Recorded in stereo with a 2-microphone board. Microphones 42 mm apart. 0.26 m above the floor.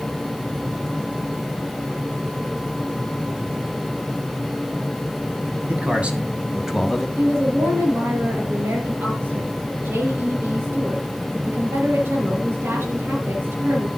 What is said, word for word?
Kit Carson, twelve of them. He was a born admirer of the American officer, J E B Stuart, the Confederate general whose dashing tactics turned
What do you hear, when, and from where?
5.7 s a man speaking: 30° right (ahead or behind), 2.5 m; by 7.1 s centre (ahead or behind), 1.7 m
7.2 s a woman speaking: 60° right (ahead or behind), 6 m